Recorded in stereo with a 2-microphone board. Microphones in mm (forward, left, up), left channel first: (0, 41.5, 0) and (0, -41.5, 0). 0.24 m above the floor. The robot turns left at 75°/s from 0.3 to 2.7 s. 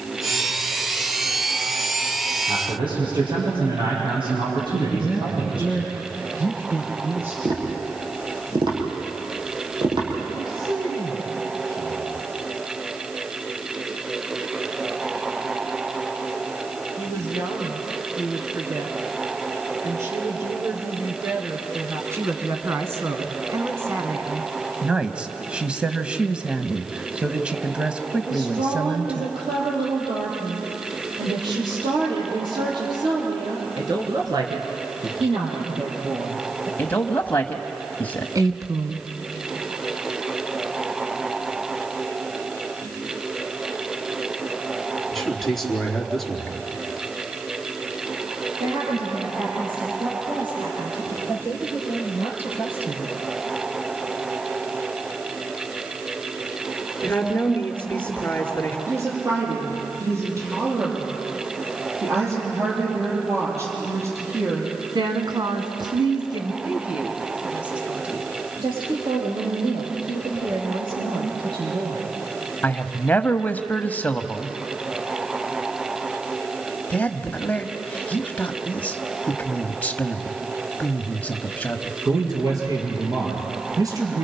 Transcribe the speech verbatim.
Nach der Business Dezember seminari Pflanzen Opportunities in Pop Industry. He was young, he would forget. And she would do her duty better for that. She looked at her eyes slowly and looked sadly at me. Nights, she set her shoes handy so that she could dress quickly when someone took... was a clever little gardener. And if she started in search of Sylvia... It don't look like it. He nodded. It don't look like it, he said. April. I should have tasted where I had this one. What happened to him at that instant? What almost happened to him? That David was learning not to trust him. You have no need to be surprised that I... He's a fighter. He's intolerable. The eyes can hardly bear to watch, ears to hear. Santa Claus, please didn't thank you, said Missus Thornton. Just before we went in, you could hear a noise come on the kitchen door. I have never whispered a syllable. Dad Butler, you thought this, he commanded sternly, bringing himself up sharply. Going to West Haven, Vermont, Mister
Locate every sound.
2.5 s a man speaking: 70° right (ahead or behind), 9 m; by 5.8 s 85° right, 9 m
5.0 s a man speaking: 25° right (ahead or behind), 4 m
7.5 s tapping: 70° right (ahead or behind), 6 m
10.3 s a man speaking: 60° right (ahead or behind), 5 m
17.0 s a woman speaking: 35° right (ahead or behind), 4.5 m
22.1 s a man speaking: 35° right (ahead or behind), 2.5 m
24.8 s a woman speaking: 10° right (ahead or behind), 1.1 m
28.2 s a woman speaking: 70° right (ahead or behind), 6.5 m
33.8 s a man speaking: 55° right (ahead or behind), 4 m
35.2 s a woman speaking: 75° right (ahead or behind), 7 m
36.8 s a man speaking: 25° left (ahead or behind), 1.2 m
38.4 s a woman speaking: 45° right (ahead or behind), 1.9 m
45.1 s a man speaking: 5° left (ahead or behind), 4 m
48.6 s a woman speaking: 80° right, 8 m
51.3 s a woman speaking: 25° right (ahead or behind), 4 m
57.0 s a woman speaking: 15° left (ahead or behind), 4 m
58.9 s a woman speaking: 35° right (ahead or behind), 8 m
65.0 s a woman speaking: 55° right (ahead or behind), 2.5 m
66.6 s a woman speaking: 15° right (ahead or behind), 3 m
68.6 s a woman speaking: 70° right (ahead or behind), 8 m
72.6 s a man speaking: 20° left (ahead or behind), 1.0 m
76.9 s a man speaking: 20° left (ahead or behind), 1.1 m
82.0 s a man speaking: 45° right (ahead or behind), 4.5 m